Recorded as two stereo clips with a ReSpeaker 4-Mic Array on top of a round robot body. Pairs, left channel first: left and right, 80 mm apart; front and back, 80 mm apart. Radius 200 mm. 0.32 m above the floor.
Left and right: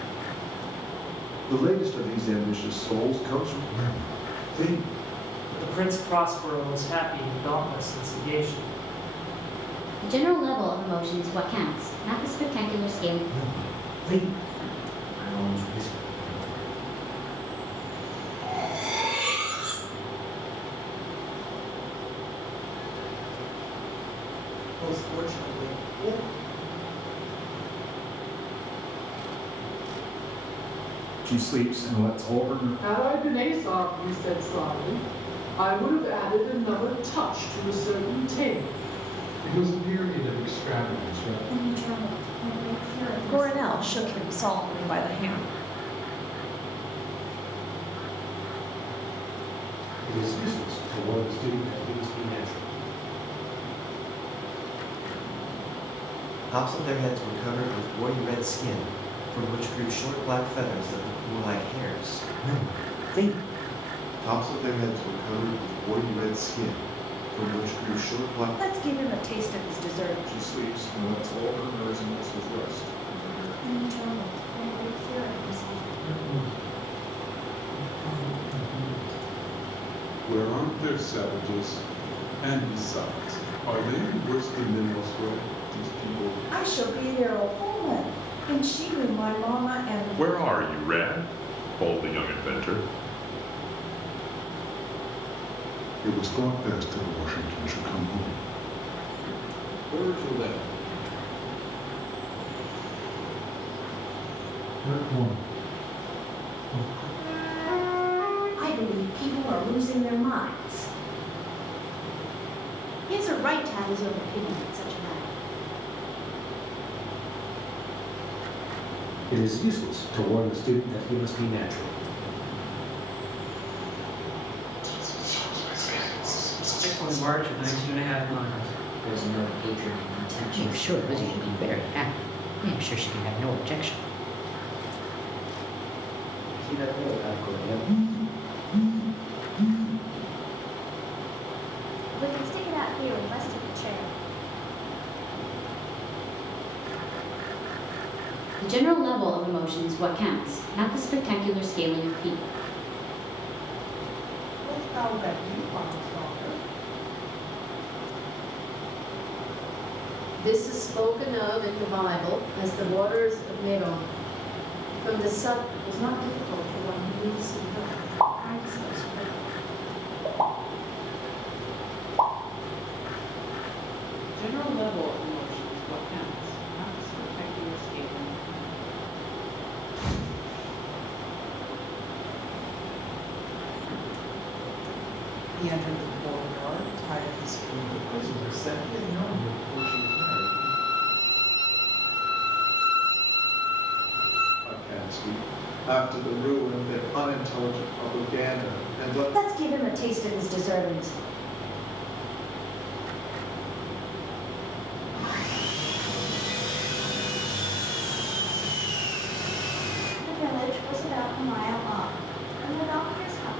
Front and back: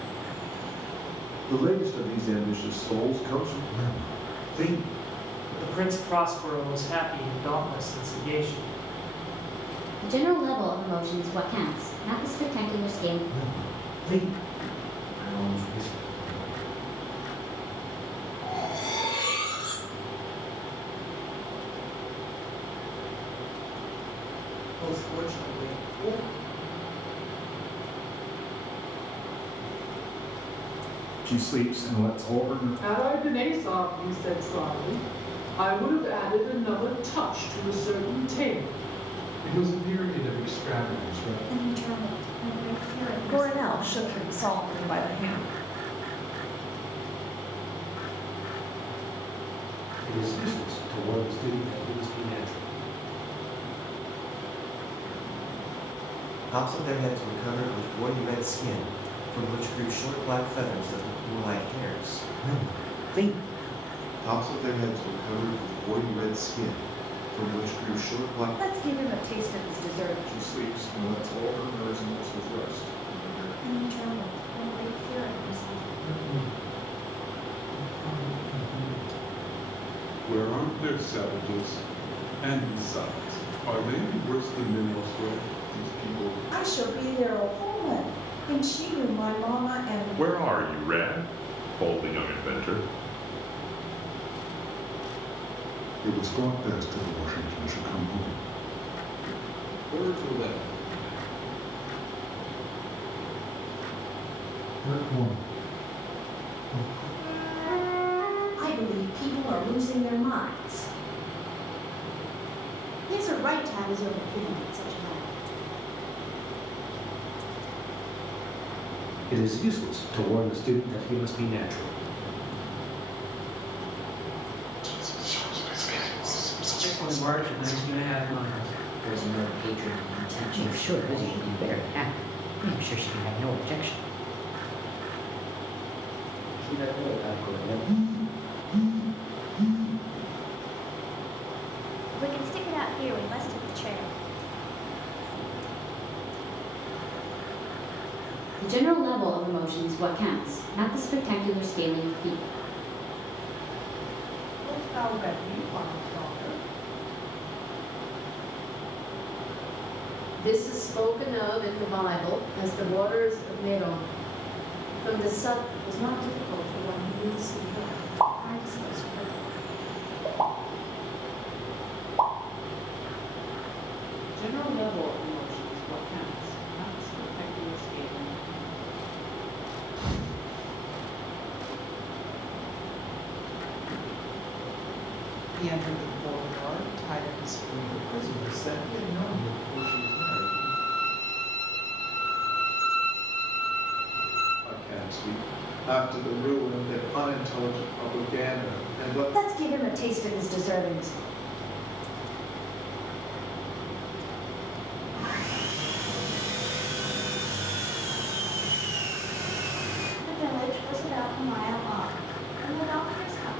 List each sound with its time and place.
1.5 s a man speaking: 165° right, 1.3 m
3.7 s a man speaking: 70° left, 1.5 m
5.5 s a man speaking: 65° left, 1.3 m
10.0 s a woman speaking: 160° right, 0.9 m
13.3 s a man speaking: 15° right, 2.5 m
18.4 s cutlery clinking: 15° right, 0.8 m
24.8 s a woman speaking: 55° right, 1.7 m
31.2 s a man speaking: 45° right, 1.0 m
32.8 s a woman speaking: 60° left, 1.9 m
39.4 s a man speaking: 95° right, 2.5 m
41.5 s a woman speaking: 80° right, 1.4 m
43.3 s a woman speaking: 15° left, 1.0 m
50.1 s a man speaking: 90° right, 2.5 m
56.5 s a man speaking: 25° left, 1.3 m
62.4 s a man speaking: 115° left, 1.1 m
64.2 s a man speaking: 140° right, 1.0 m
68.6 s a woman speaking: 155° left, 1.0 m
70.3 s a man speaking: 55° left, 1.5 m
73.6 s a woman speaking: 65° right, 1.1 m
76.0 s a man speaking: 25° left, 1.8 m
80.3 s a man speaking: 60° left, 1.2 m
86.5 s a woman speaking: 25° left, 1.5 m
90.2 s a man speaking: 170° left, 0.9 m
96.0 s a man speaking: straight behind, 1.1 m
99.9 s a man speaking: 155° right, 1.7 m
104.8 s a man speaking: 15° left, 1.4 m
107.2 s a flute: 5° right, 2.5 m
108.6 s a woman speaking: 25° right, 1.8 m
113.1 s a woman speaking: 165° left, 1.2 m
119.3 s a man speaking: 75° left, 1.9 m
124.8 s whispering: 100° left, 1.0 m
126.8 s a man speaking: 5° left, 1.6 m
129.0 s a man speaking: 75° right, 1.7 m
130.6 s a man speaking: 160° right, 0.9 m
136.6 s a man speaking: straight ahead, 1.8 m
137.9 s a phone buzzing: 160° left, 1.3 m
142.2 s a woman speaking: 90° right, 1.0 m
148.6 s a woman speaking: 160° right, 1.5 m
154.6 s a woman speaking: 75° right, 1.4 m
160.4 s a woman speaking: 50° right, 1.3 m
165.7 s a woman speaking: 160° right, 1.9 m
168.2 s a pop: 130° right, 0.7 m
174.3 s a woman speaking: 40° left, 1.1 m
180.0 s a thud: straight behind, 1.1 m
185.6 s a woman speaking: 95° right, 1.4 m
187.7 s a man speaking: 25° right, 1.1 m
189.8 s a violin: 60° right, 1.4 m
194.6 s a woman speaking: 50° left, 1.7 m
199.3 s a woman speaking: 40° right, 2.0 m
205.1 s sawing: 120° left, 0.7 m
210.2 s a woman speaking: 135° right, 1.7 m